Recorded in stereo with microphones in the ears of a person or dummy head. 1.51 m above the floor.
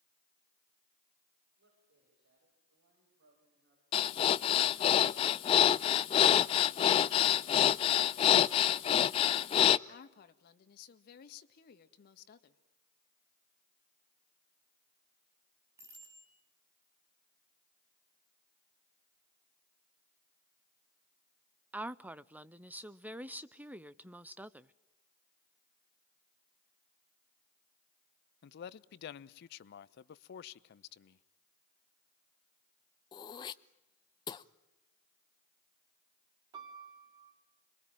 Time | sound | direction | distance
1.6 | a man speaking | 65° right (ahead or behind) | 8.5 m
3.9 | breathing | 30° left (ahead or behind) | 0.6 m
9.9 | a woman speaking | 55° left (ahead or behind) | 1.6 m
15.8 | a bicycle bell | 10° right (ahead or behind) | 8 m
21.7 | a woman speaking | 5° right (ahead or behind) | 0.5 m
28.4 | a man speaking | 65° left (ahead or behind) | 1.0 m
33.1 | throat clearing | 25° left (ahead or behind) | 0.8 m
36.5 | a piano | 20° right (ahead or behind) | 1.5 m